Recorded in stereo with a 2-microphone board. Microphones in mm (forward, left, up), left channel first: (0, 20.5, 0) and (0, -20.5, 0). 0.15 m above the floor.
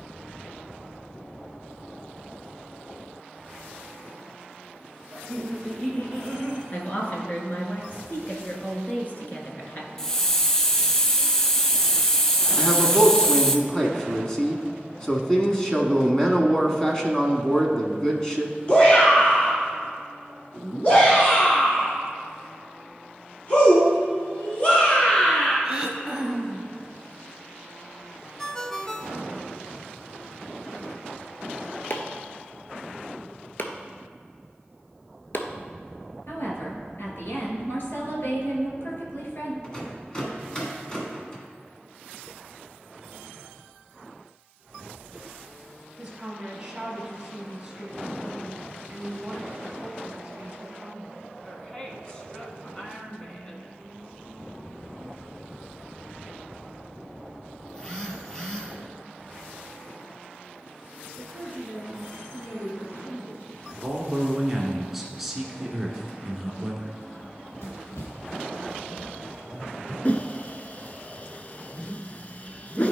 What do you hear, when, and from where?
5.1 s laughter: 20° left (ahead or behind), 1.9 m; by 6.6 s 35° left (ahead or behind), 2.5 m
6.7 s a woman speaking: 40° left (ahead or behind), 1.6 m
10.0 s a hiss: 15° left (ahead or behind), 0.7 m
12.6 s a man speaking: 15° left (ahead or behind), 1.0 m
18.7 s a shout: 30° left (ahead or behind), 1.5 m
25.6 s throat clearing: 15° right (ahead or behind), 1.0 m
28.4 s a ringtone: 10° left (ahead or behind), 0.5 m
31.9 s chopping: 55° left (ahead or behind), 0.9 m
36.3 s a woman speaking: 60° left (ahead or behind), 2 m
39.6 s a rattle: 20° left (ahead or behind), 1.7 m
46.0 s a woman speaking: 15° right (ahead or behind), 2.5 m
51.4 s a woman speaking: 20° left (ahead or behind), 1.1 m
57.7 s a phone buzzing: 15° left (ahead or behind), 1.3 m
61.2 s a woman speaking: 50° left (ahead or behind), 2 m
63.8 s a man speaking: 5° right (ahead or behind), 1.4 m
67.1 s running footsteps: 60° left (ahead or behind), 1.6 m; by 70.0 s 30° left (ahead or behind), 3.5 m
70.0 s a whoosh: 40° left (ahead or behind), 0.5 m